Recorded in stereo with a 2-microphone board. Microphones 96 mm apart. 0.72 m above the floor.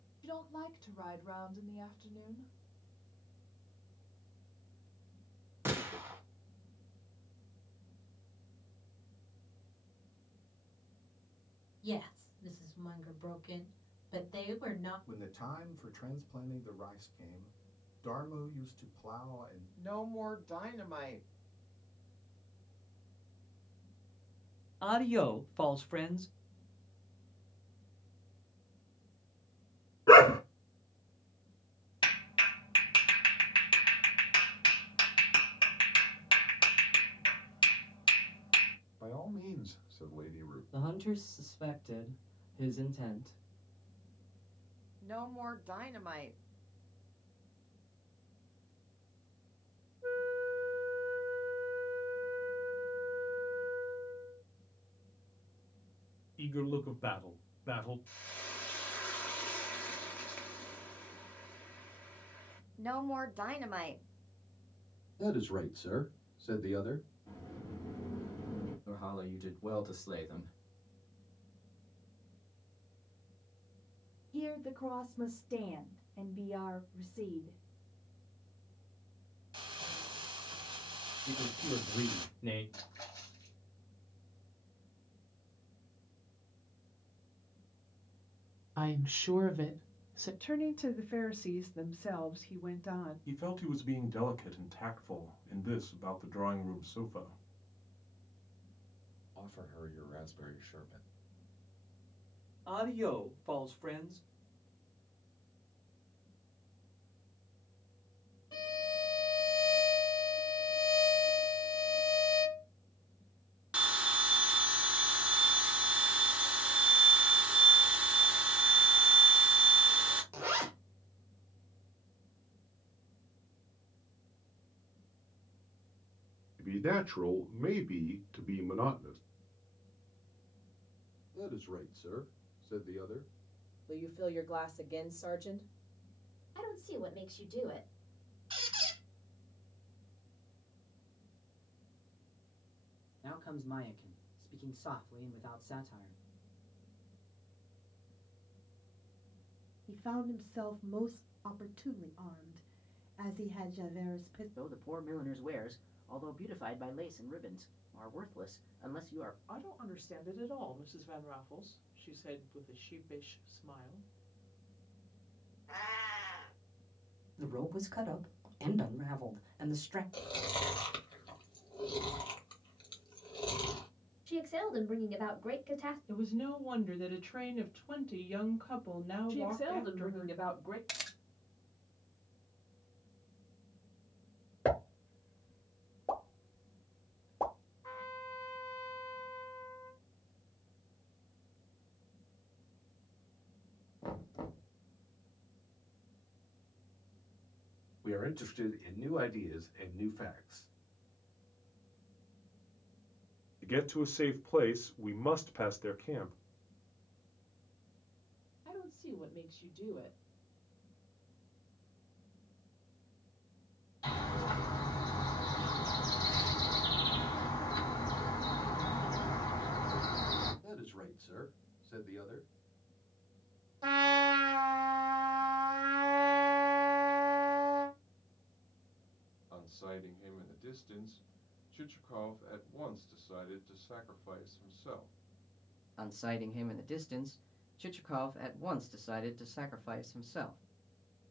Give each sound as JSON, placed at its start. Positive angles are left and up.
{"t": 0.2, "sound": "a woman speaking", "side_deg": 50, "distance_m": 0.9}
{"t": 5.7, "sound": "a gunshot", "side_deg": -25, "distance_m": 0.7}
{"t": 11.8, "sound": "a woman speaking", "side_deg": 50, "distance_m": 2.0}
{"t": 15.1, "sound": "a man speaking", "side_deg": 45, "distance_m": 2.0}
{"t": 19.8, "sound": "a woman speaking", "side_deg": 5, "distance_m": 1.4}
{"t": 24.8, "sound": "a man speaking", "side_deg": 10, "distance_m": 0.6}
{"t": 30.1, "sound": "a dog barking", "side_deg": 45, "distance_m": 2.0}
{"t": 32.0, "sound": "a clap", "side_deg": 55, "distance_m": 1.2}
{"t": 39.0, "sound": "a man speaking", "side_deg": 65, "distance_m": 1.6}
{"t": 40.7, "sound": "a man speaking", "side_deg": 65, "distance_m": 2.0}
{"t": 45.0, "sound": "a woman speaking", "side_deg": -15, "distance_m": 0.6}
{"t": 50.0, "sound": "a flute", "side_deg": -25, "distance_m": 1.0}
{"t": 56.4, "sound": "a man speaking", "side_deg": 25, "distance_m": 0.7}
{"t": 58.1, "sound": "frying", "side_deg": 20, "distance_m": 0.9}
{"t": 62.8, "sound": "a woman speaking", "side_deg": -15, "distance_m": 0.6}
{"t": 65.2, "sound": "a man speaking", "side_deg": 60, "distance_m": 2.0}
{"t": 67.3, "sound": "a sliding door", "side_deg": 40, "distance_m": 1.3}
{"t": 68.9, "sound": "a man speaking", "side_deg": 40, "distance_m": 1.8}
{"t": 74.3, "sound": "a woman speaking", "side_deg": 15, "distance_m": 1.1}
{"t": 79.5, "sound": "crumpling", "side_deg": -55, "distance_m": 0.7}
{"t": 81.3, "sound": "a man speaking", "side_deg": 35, "distance_m": 0.8}
{"t": 82.7, "sound": "a splash", "side_deg": 40, "distance_m": 1.6}
{"t": 88.8, "sound": "a woman speaking", "side_deg": -20, "distance_m": 0.6}
{"t": 90.4, "sound": "a woman speaking", "side_deg": 15, "distance_m": 0.7}
{"t": 93.3, "sound": "a man speaking", "side_deg": 35, "distance_m": 1.0}
{"t": 99.3, "sound": "a man speaking", "side_deg": 70, "distance_m": 1.7}
{"t": 102.7, "sound": "a man speaking", "side_deg": -10, "distance_m": 1.0}
{"t": 108.5, "sound": "a violin", "side_deg": 50, "distance_m": 1.3}
{"t": 113.7, "sound": "a bell", "side_deg": -10, "distance_m": 0.7}
{"t": 120.3, "sound": "a zipper", "side_deg": -25, "distance_m": 0.8}
{"t": 126.6, "sound": "a man speaking", "side_deg": -15, "distance_m": 0.7}
{"t": 131.3, "sound": "a man speaking", "side_deg": 45, "distance_m": 1.5}
{"t": 133.9, "sound": "a woman speaking", "side_deg": 40, "distance_m": 1.4}
{"t": 136.6, "sound": "a woman speaking", "side_deg": 55, "distance_m": 2.0}
{"t": 138.5, "sound": "a squeak", "side_deg": -65, "distance_m": 0.7}
{"t": 143.2, "sound": "a man speaking", "side_deg": 55, "distance_m": 1.5}
{"t": 149.9, "sound": "a woman speaking", "side_deg": -15, "distance_m": 0.7}
{"t": 154.6, "sound": "a man speaking", "side_deg": 15, "distance_m": 0.8}
{"t": 159.5, "sound": "a woman speaking", "side_deg": 20, "distance_m": 1.1}
{"t": 165.7, "sound": "a cat meowing", "side_deg": 30, "distance_m": 1.3}
{"t": 167.4, "sound": "a man speaking", "side_deg": -35, "distance_m": 1.1}
{"t": 170.1, "sound": "chewing", "side_deg": 55, "distance_m": 1.0}
{"t": 174.3, "sound": "a woman speaking", "side_deg": -10, "distance_m": 1.4}
{"t": 176.1, "sound": "a woman speaking", "side_deg": 15, "distance_m": 1.3}
{"t": 179.3, "sound": "a woman speaking", "side_deg": 35, "distance_m": 1.1}
{"t": 180.9, "sound": "a camera shutter", "side_deg": -5, "distance_m": 0.6}
{"t": 184.7, "sound": "a pop", "side_deg": 15, "distance_m": 1.1}
{"t": 187.8, "sound": "a trumpet", "side_deg": 40, "distance_m": 1.7}
{"t": 194.0, "sound": "knocking", "side_deg": 50, "distance_m": 0.7}
{"t": 198.0, "sound": "a man speaking", "side_deg": 50, "distance_m": 2.0}
{"t": 203.6, "sound": "a man speaking", "side_deg": 25, "distance_m": 0.8}
{"t": 208.7, "sound": "a woman speaking", "side_deg": 50, "distance_m": 1.7}
{"t": 214.0, "sound": "a bird", "side_deg": 45, "distance_m": 2.0}
{"t": 220.6, "sound": "a man speaking", "side_deg": 15, "distance_m": 1.2}
{"t": 223.8, "sound": "a trumpet", "side_deg": -50, "distance_m": 0.7}
{"t": 229.5, "sound": "a man speaking", "side_deg": 65, "distance_m": 1.3}
{"t": 236.0, "sound": "a man speaking", "side_deg": 5, "distance_m": 0.6}